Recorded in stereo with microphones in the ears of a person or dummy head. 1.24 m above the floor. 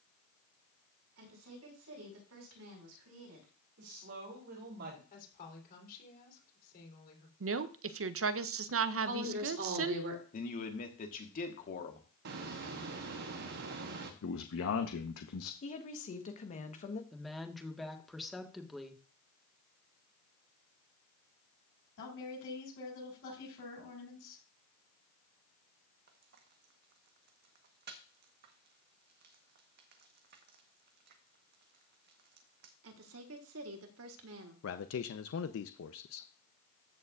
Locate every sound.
1.2 s a woman speaking: 80° right, 5.5 m
3.8 s a woman speaking: 55° right (ahead or behind), 3.5 m
5.1 s a woman speaking: 50° left (ahead or behind), 3.5 m
7.4 s a woman speaking: 60° right (ahead or behind), 0.5 m
9.0 s a woman speaking: 65° right (ahead or behind), 2.5 m
10.3 s a man speaking: 45° left (ahead or behind), 1.4 m
12.2 s a hiss: 50° right (ahead or behind), 0.9 m
14.2 s a man speaking: 70° left (ahead or behind), 0.9 m
15.6 s a woman speaking: 40° left (ahead or behind), 1.2 m
17.1 s a woman speaking: centre (ahead or behind), 1.5 m
22.0 s a woman speaking: 80° left, 8 m
26.1 s frying: 50° right (ahead or behind), 1.1 m
32.8 s a woman speaking: 70° right (ahead or behind), 1.3 m
34.6 s a man speaking: 65° left (ahead or behind), 0.6 m